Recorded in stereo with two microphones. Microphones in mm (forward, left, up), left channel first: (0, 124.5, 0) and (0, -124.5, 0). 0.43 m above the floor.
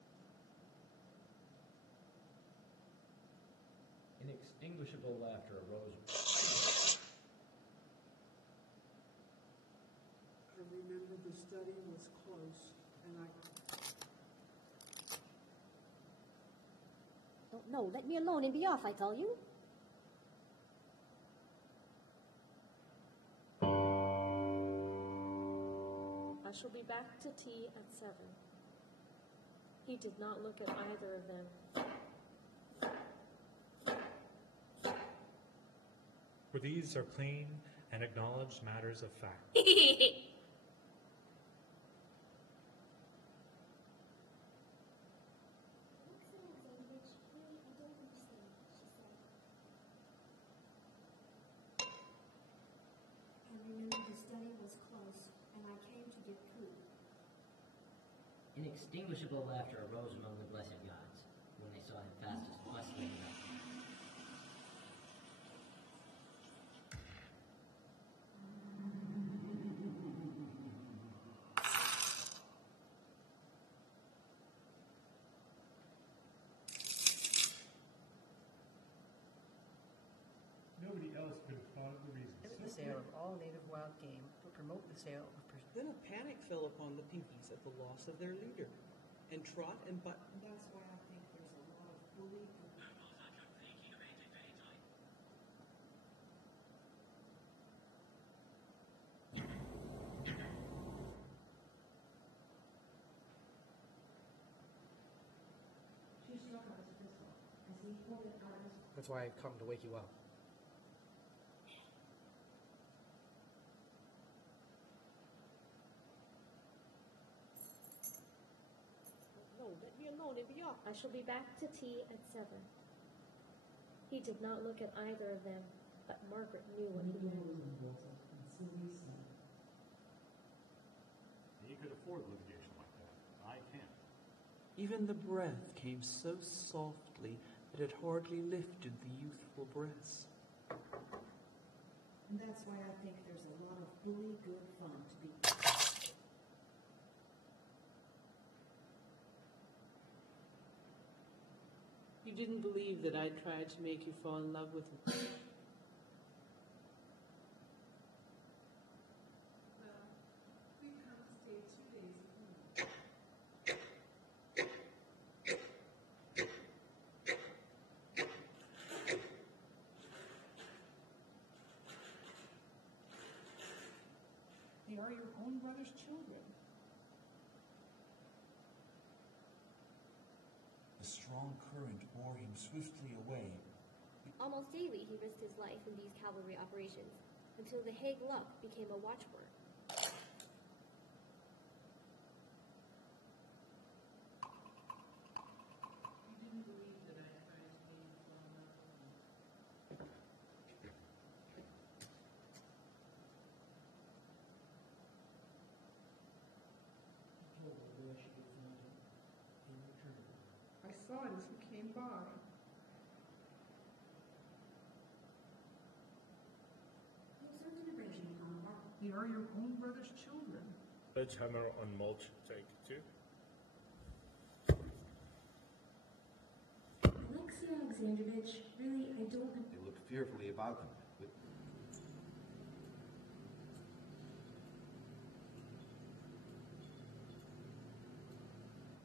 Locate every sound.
4.2 s a man speaking: 50° left (ahead or behind), 2 m
6.1 s tearing paper: 25° left (ahead or behind), 1.3 m
10.5 s a woman speaking: 5° right (ahead or behind), 5 m
13.4 s crushing: 15° left (ahead or behind), 0.7 m
17.5 s a woman speaking: 20° right (ahead or behind), 0.7 m
23.6 s a piano: 30° left (ahead or behind), 1.2 m
26.4 s a woman speaking: 20° left (ahead or behind), 1.3 m
30.7 s chopping: 20° right (ahead or behind), 5 m
36.5 s a man speaking: 40° right (ahead or behind), 1.2 m
39.5 s a giggle: 65° left (ahead or behind), 0.6 m
46.0 s a woman speaking: 15° right (ahead or behind), 8 m
51.8 s dishes clattering: 25° right (ahead or behind), 1.7 m
53.5 s a woman speaking: 30° left (ahead or behind), 4.5 m
58.6 s a man speaking: 45° left (ahead or behind), 4.5 m
62.3 s a toilet flushing: 25° right (ahead or behind), 9.5 m
66.9 s a gunshot: 5° right (ahead or behind), 3 m
68.3 s laughter: 25° right (ahead or behind), 4.5 m
71.6 s a dropped coin: 75° right (ahead or behind), 0.8 m
76.7 s crushing: 25° right (ahead or behind), 1.6 m
80.8 s a man speaking: 45° right (ahead or behind), 2 m
82.4 s a man speaking: centre (ahead or behind), 2.5 m
85.7 s a woman speaking: 35° left (ahead or behind), 1.5 m
90.3 s a woman speaking: 30° left (ahead or behind), 8.5 m
92.8 s whispering: 70° left (ahead or behind), 3 m
99.3 s ticking: 20° left (ahead or behind), 7 m
106.2 s a woman speaking: 45° right (ahead or behind), 7 m
109.0 s a man speaking: centre (ahead or behind), 1.4 m
111.7 s whispering: 25° right (ahead or behind), 3.5 m
117.6 s keys jangling: 65° right (ahead or behind), 2 m
119.4 s a woman speaking: 25° left (ahead or behind), 1.1 m
120.8 s a woman speaking: 25° right (ahead or behind), 0.9 m
126.9 s a woman speaking: 80° right, 6 m
131.6 s a man speaking: 10° right (ahead or behind), 4 m
134.8 s a woman speaking: 5° right (ahead or behind), 1.4 m
140.7 s knocking: 15° left (ahead or behind), 1.6 m
142.3 s a woman speaking: 45° right (ahead or behind), 4.5 m
145.4 s a splash: 5° right (ahead or behind), 0.5 m
152.2 s a woman speaking: 20° right (ahead or behind), 1.4 m
155.1 s a snare drum: 70° left (ahead or behind), 4 m
159.8 s a woman speaking: 75° right (ahead or behind), 7 m
162.8 s ticking: 45° right (ahead or behind), 2.5 m
168.5 s cutlery clinking: 25° right (ahead or behind), 9 m
174.9 s a woman speaking: 30° right (ahead or behind), 2.5 m
181.0 s a man speaking: 40° right (ahead or behind), 2.5 m
184.4 s a woman speaking: 35° right (ahead or behind), 1.1 m
189.9 s crumpling: 20° left (ahead or behind), 3 m
194.4 s a rattle: 70° left (ahead or behind), 3 m
196.3 s a woman speaking: 75° right (ahead or behind), 8 m
199.9 s footsteps: 50° right (ahead or behind), 3.5 m; by 201.8 s 40° right (ahead or behind), 5.5 m
202.0 s a squeak: 50° right (ahead or behind), 4.5 m
207.4 s a man speaking: 80° right, 9 m
210.8 s a woman speaking: 5° right (ahead or behind), 6 m
217.4 s a woman speaking: 60° right (ahead or behind), 9.5 m
219.0 s a woman speaking: 65° left (ahead or behind), 3 m
221.2 s hammering: 55° left (ahead or behind), 0.7 m
227.2 s a woman speaking: 60° right (ahead or behind), 6 m
229.7 s a man speaking: centre (ahead or behind), 3.5 m
231.4 s a running tap: 80° right, 10 m